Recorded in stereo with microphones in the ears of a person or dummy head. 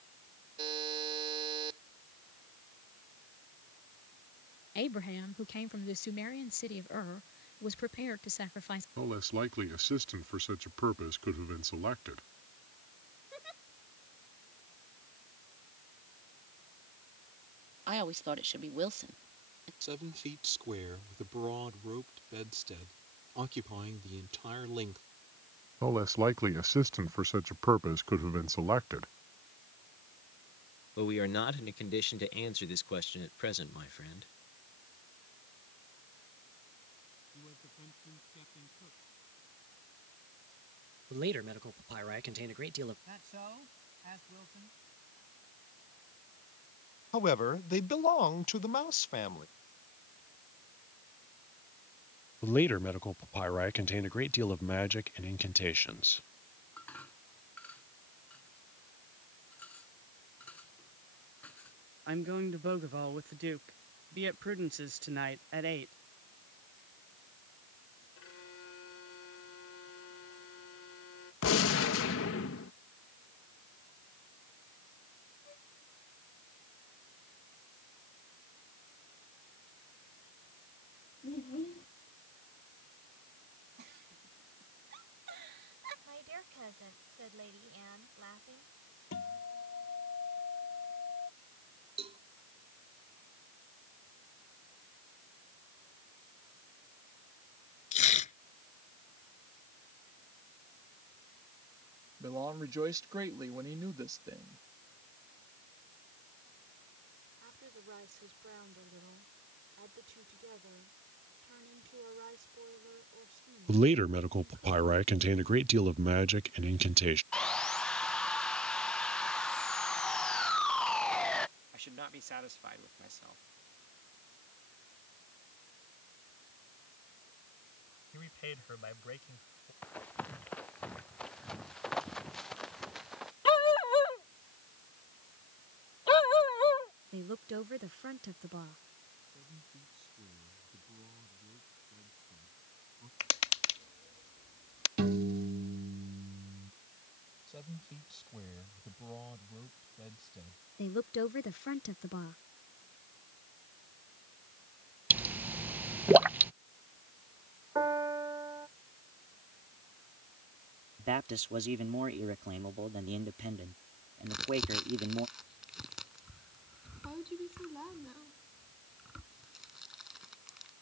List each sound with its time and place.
0.6 s a buzzer: 30° right (ahead or behind)
4.8 s a woman speaking: 60° left (ahead or behind)
9.0 s a man speaking: 65° right (ahead or behind)
13.3 s a giggle: centre (ahead or behind)
17.9 s a woman speaking: 40° right (ahead or behind)
19.8 s a man speaking: 40° right (ahead or behind)
25.8 s a man speaking: 15° right (ahead or behind)
31.0 s a man speaking: 60° left (ahead or behind)
37.3 s a man speaking: 30° left (ahead or behind)
41.1 s a man speaking: 60° right (ahead or behind)
43.1 s a man speaking: 40° right (ahead or behind)
47.1 s a man speaking: 50° left (ahead or behind)
52.4 s a man speaking: 10° left (ahead or behind)
56.8 s dishes clattering: 10° left (ahead or behind)
62.1 s a man speaking: 55° right (ahead or behind)
68.2 s a violin: 85° left
71.4 s a gunshot: 75° left (ahead or behind)
75.5 s a flute: 40° left (ahead or behind)
81.2 s a child speaking: 40° left (ahead or behind)
83.8 s a giggle: 55° right (ahead or behind)
86.0 s a woman speaking: 75° right (ahead or behind)
89.1 s a guitar: 75° left (ahead or behind)
92.0 s a cowbell: 30° right (ahead or behind)
97.9 s tearing paper: 45° left (ahead or behind)
102.2 s a man speaking: 20° right (ahead or behind)
107.4 s a woman speaking: 65° right (ahead or behind)
113.7 s a man speaking: 30° right (ahead or behind)
117.3 s sawing: 5° left (ahead or behind)
121.7 s a man speaking: 55° right (ahead or behind)
128.1 s a man speaking: 70° left (ahead or behind)
129.8 s running footsteps: 10° left (ahead or behind); by 133.3 s centre (ahead or behind)
133.4 s a dog barking: 25° left (ahead or behind)
137.1 s a woman speaking: 60° right (ahead or behind)
139.3 s a man speaking: 30° right (ahead or behind)
143.2 s tapping: 40° left (ahead or behind)
145.0 s a piano: 55° right (ahead or behind)
147.5 s a man speaking: centre (ahead or behind)
150.8 s a woman speaking: 65° left (ahead or behind)
155.1 s a pop: 10° right (ahead or behind)
157.8 s a piano: 20° right (ahead or behind)
161.0 s a man speaking: 40° right (ahead or behind)
164.3 s crumpling: 5° right (ahead or behind)